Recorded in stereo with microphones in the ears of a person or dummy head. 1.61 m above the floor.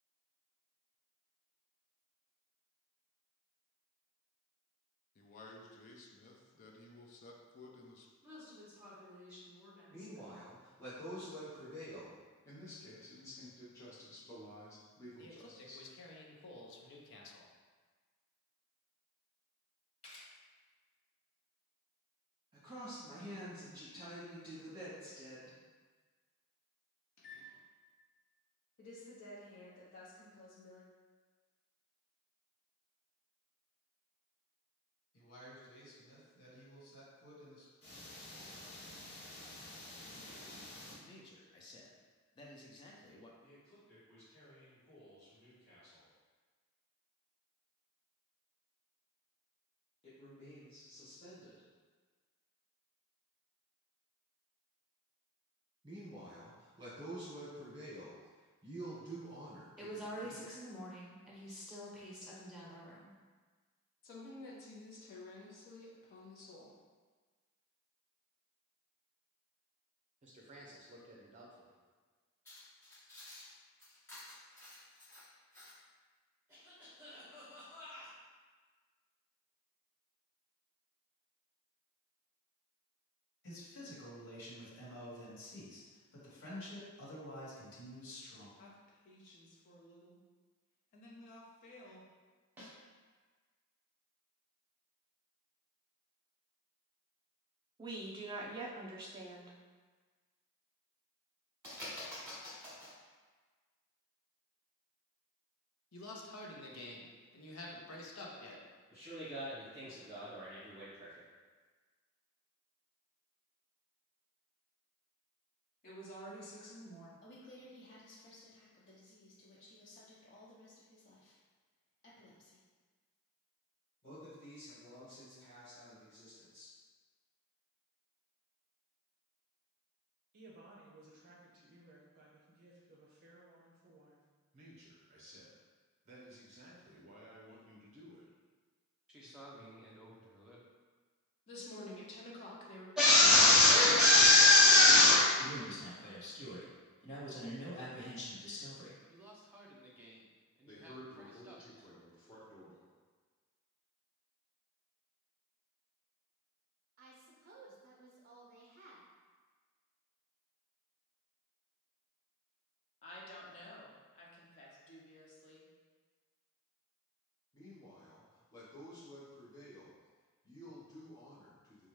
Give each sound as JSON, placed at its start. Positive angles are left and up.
{"t": 5.2, "sound": "a man speaking", "side_deg": 50, "distance_m": 0.5}
{"t": 8.2, "sound": "a woman speaking", "side_deg": -5, "distance_m": 1.3}
{"t": 9.9, "sound": "a man speaking", "side_deg": 10, "distance_m": 1.1}
{"t": 12.4, "sound": "a man speaking", "side_deg": 15, "distance_m": 0.9}
{"t": 15.2, "sound": "a man speaking", "side_deg": 70, "distance_m": 0.7}
{"t": 20.0, "sound": "a camera shutter", "side_deg": 35, "distance_m": 1.2}
{"t": 22.5, "sound": "a woman speaking", "side_deg": -25, "distance_m": 1.9}
{"t": 27.2, "sound": "a microwave", "side_deg": 55, "distance_m": 0.6}
{"t": 28.8, "sound": "a woman speaking", "side_deg": 65, "distance_m": 0.7}
{"t": 35.1, "sound": "a man speaking", "side_deg": 60, "distance_m": 1.6}
{"t": 37.8, "sound": "ticking", "side_deg": 35, "distance_m": 1.4}
{"t": 41.0, "sound": "a man speaking", "side_deg": 30, "distance_m": 0.6}
{"t": 43.4, "sound": "a man speaking", "side_deg": 5, "distance_m": 1.3}
{"t": 50.0, "sound": "a man speaking", "side_deg": 35, "distance_m": 0.8}
{"t": 55.8, "sound": "a man speaking", "side_deg": -15, "distance_m": 1.2}
{"t": 59.8, "sound": "a woman speaking", "side_deg": 0, "distance_m": 0.9}
{"t": 64.0, "sound": "a woman speaking", "side_deg": 45, "distance_m": 0.7}
{"t": 70.2, "sound": "a man speaking", "side_deg": -40, "distance_m": 0.7}
{"t": 72.5, "sound": "cutlery clinking", "side_deg": 15, "distance_m": 1.6}
{"t": 76.5, "sound": "a cough", "side_deg": -15, "distance_m": 1.4}
{"t": 83.4, "sound": "a man speaking", "side_deg": 75, "distance_m": 1.3}
{"t": 88.6, "sound": "a woman speaking", "side_deg": 45, "distance_m": 0.8}
{"t": 92.6, "sound": "a snare drum", "side_deg": -10, "distance_m": 0.9}
{"t": 97.8, "sound": "a woman speaking", "side_deg": -25, "distance_m": 0.5}
{"t": 101.6, "sound": "a bird", "side_deg": -10, "distance_m": 1.4}
{"t": 105.9, "sound": "a man speaking", "side_deg": 75, "distance_m": 0.8}
{"t": 108.9, "sound": "a man speaking", "side_deg": -30, "distance_m": 1.8}
{"t": 115.8, "sound": "a woman speaking", "side_deg": 50, "distance_m": 1.1}
{"t": 117.2, "sound": "a woman speaking", "side_deg": 45, "distance_m": 0.7}
{"t": 124.0, "sound": "a man speaking", "side_deg": 35, "distance_m": 1.6}
{"t": 130.3, "sound": "a woman speaking", "side_deg": -40, "distance_m": 0.7}
{"t": 134.5, "sound": "a man speaking", "side_deg": -35, "distance_m": 0.7}
{"t": 139.1, "sound": "a man speaking", "side_deg": -5, "distance_m": 0.7}
{"t": 141.5, "sound": "a woman speaking", "side_deg": 40, "distance_m": 0.8}
{"t": 143.0, "sound": "a scream", "side_deg": -5, "distance_m": 0.6}
{"t": 145.4, "sound": "a man speaking", "side_deg": 50, "distance_m": 1.4}
{"t": 149.1, "sound": "a man speaking", "side_deg": -5, "distance_m": 0.6}
{"t": 150.7, "sound": "a man speaking", "side_deg": 30, "distance_m": 0.9}
{"t": 157.0, "sound": "a woman speaking", "side_deg": -50, "distance_m": 0.6}
{"t": 163.0, "sound": "a woman speaking", "side_deg": 40, "distance_m": 0.9}
{"t": 167.5, "sound": "a man speaking", "side_deg": 20, "distance_m": 0.9}